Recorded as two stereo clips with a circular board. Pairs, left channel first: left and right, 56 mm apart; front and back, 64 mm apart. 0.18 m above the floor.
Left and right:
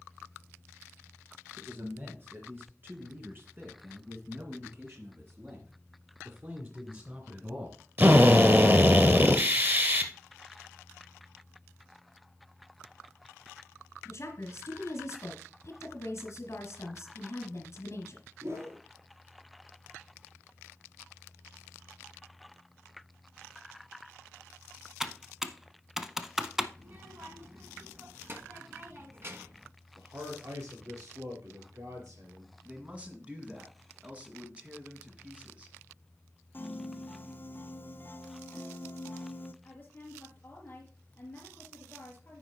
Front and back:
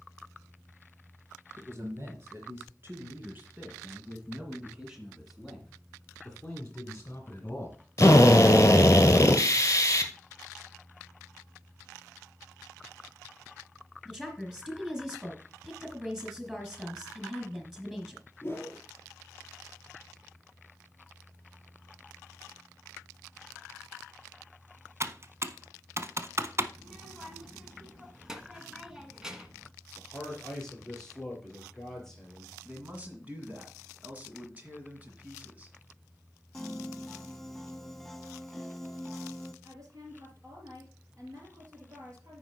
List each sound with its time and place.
1.6 s a man speaking: 140° right, 3.5 m; by 7.8 s 40° right, 2.5 m
8.0 s a drill: 40° right, 1.4 m
14.1 s a woman speaking: 100° left, 2.5 m
18.4 s a whoosh: 55° right, 4.5 m
25.0 s typing on a keyboard: 170° right, 0.6 m
26.8 s a child speaking: 100° right, 1.5 m
29.9 s a man speaking: 80° right, 4 m
32.6 s a man speaking: 135° right, 1.9 m
36.5 s a piano: 85° left, 0.6 m
39.6 s a woman speaking: 150° left, 4.5 m